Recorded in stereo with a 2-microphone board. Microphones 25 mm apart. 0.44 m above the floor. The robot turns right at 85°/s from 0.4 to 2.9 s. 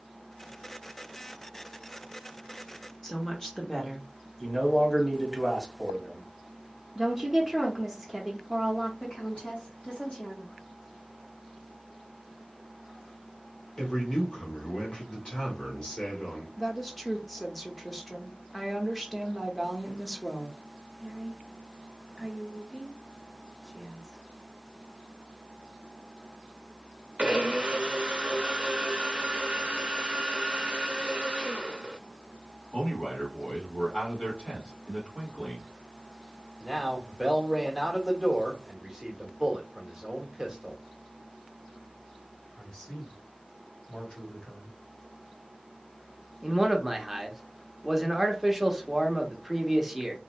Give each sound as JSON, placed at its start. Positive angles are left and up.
{"t": 3.0, "sound": "a woman speaking", "side_deg": 25, "distance_m": 0.9}
{"t": 4.4, "sound": "a man speaking", "side_deg": 20, "distance_m": 1.6}
{"t": 7.0, "sound": "a woman speaking", "side_deg": 0, "distance_m": 0.8}
{"t": 9.0, "sound": "a woman speaking", "side_deg": 55, "distance_m": 2.0}
{"t": 13.8, "sound": "a man speaking", "side_deg": 40, "distance_m": 1.2}
{"t": 16.6, "sound": "a woman speaking", "side_deg": 5, "distance_m": 0.8}
{"t": 21.0, "sound": "a woman speaking", "side_deg": 5, "distance_m": 1.5}
{"t": 27.2, "sound": "a blender", "side_deg": -45, "distance_m": 0.5}
{"t": 32.7, "sound": "a man speaking", "side_deg": 60, "distance_m": 2.5}
{"t": 36.6, "sound": "a man speaking", "side_deg": -20, "distance_m": 1.1}
{"t": 42.5, "sound": "a man speaking", "side_deg": 50, "distance_m": 2.0}
{"t": 46.4, "sound": "a man speaking", "side_deg": -5, "distance_m": 0.7}